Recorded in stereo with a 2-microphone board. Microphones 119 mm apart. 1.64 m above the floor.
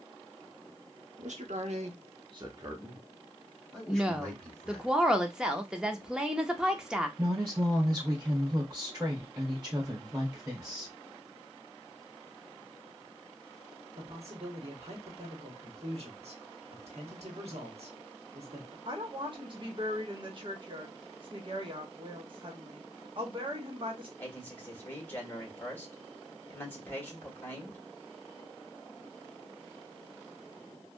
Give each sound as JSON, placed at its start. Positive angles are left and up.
{"t": 1.2, "sound": "a man speaking", "side_deg": -85, "distance_m": 0.9}
{"t": 3.9, "sound": "a woman speaking", "side_deg": -5, "distance_m": 0.6}
{"t": 7.2, "sound": "a woman speaking", "side_deg": -20, "distance_m": 1.4}
{"t": 14.0, "sound": "a man speaking", "side_deg": -65, "distance_m": 1.1}
{"t": 18.9, "sound": "a woman speaking", "side_deg": -45, "distance_m": 1.1}
{"t": 24.2, "sound": "a man speaking", "side_deg": 15, "distance_m": 1.5}